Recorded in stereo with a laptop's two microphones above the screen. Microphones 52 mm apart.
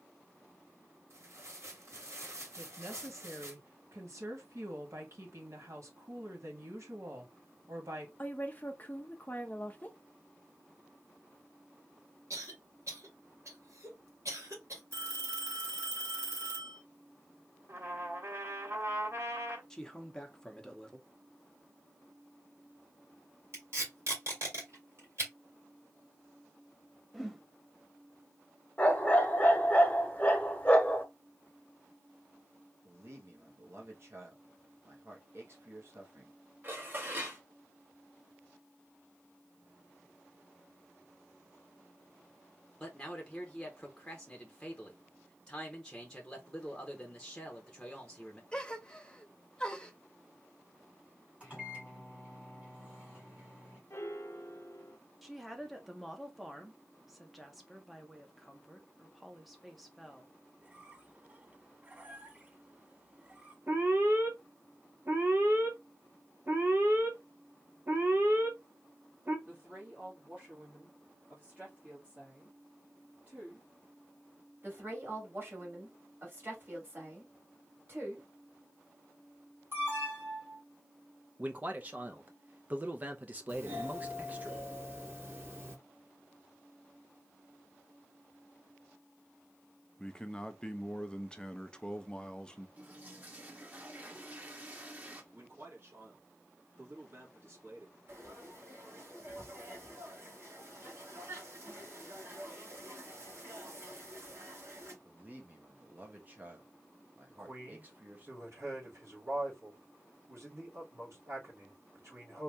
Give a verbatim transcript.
If necessary, conserve fuel by keeping the house cooler than usual, or by... Are you ready for a coup requiring a lot of me? She hung back from it a little. Believe me, my beloved child, my heart aches for your suffering. But now it appeared he had procrastinated fatally. Time and change had left little other than the shell of the Troyens he remembered. She had it at the model farm, said Jasper by way of comfort, for Polly's face fell. The three old washerwomen of Strathfield say, two. The three old washerwomen of Strathfield say, two. When quite a child, the little vamper displayed it most extra. We cannot be more than ten or twelve miles from... When quite a child, the little vamper displayed it. Believe me, my beloved child, my heart Queen, aches for your... who had heard of his arrival, was in the utmost agony between hope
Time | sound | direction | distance
1.1 | tearing paper | 60° right (ahead or behind) | 1.7 m
2.6 | a woman speaking | 65° right (ahead or behind) | 1.8 m
8.2 | a woman speaking | 30° left (ahead or behind) | 0.6 m
12.3 | a cough | 65° right (ahead or behind) | 1.8 m
14.9 | a phone ringing | 55° right (ahead or behind) | 2.5 m
17.7 | a trumpet | 50° right (ahead or behind) | 1.5 m
19.7 | a man speaking | 10° left (ahead or behind) | 1.0 m
23.5 | tape being pulled | 55° right (ahead or behind) | 2 m
27.1 | a whoosh | centre (ahead or behind) | 0.7 m
28.8 | a dog barking | 25° left (ahead or behind) | 0.9 m
32.8 | a man speaking | 55° right (ahead or behind) | 1.3 m
36.6 | dishes clattering | 40° right (ahead or behind) | 1.0 m
42.8 | a man speaking | 15° left (ahead or behind) | 1.0 m
48.5 | a gasp | 15° left (ahead or behind) | 0.9 m
51.4 | a microwave | 20° right (ahead or behind) | 2 m
53.9 | a piano | 55° left (ahead or behind) | 0.7 m
55.2 | a woman speaking | 5° right (ahead or behind) | 0.8 m
60.6 | a squeak | 25° right (ahead or behind) | 1.5 m
63.7 | an alarm | 45° right (ahead or behind) | 2 m
69.5 | a woman speaking | 30° right (ahead or behind) | 1.5 m
74.6 | a woman speaking | 40° right (ahead or behind) | 2 m
79.7 | an alarm | 45° right (ahead or behind) | 2.5 m
81.4 | a man speaking | 30° right (ahead or behind) | 0.6 m
83.5 | a doorbell | 40° right (ahead or behind) | 2 m
90.0 | a man speaking | 15° left (ahead or behind) | 0.6 m
92.8 | a toilet flushing | 30° right (ahead or behind) | 1.0 m
95.3 | a man speaking | 45° right (ahead or behind) | 1.7 m
98.1 | frying | 50° right (ahead or behind) | 2.0 m
105.0 | a man speaking | 35° right (ahead or behind) | 1.1 m
107.3 | a man speaking | 55° right (ahead or behind) | 2 m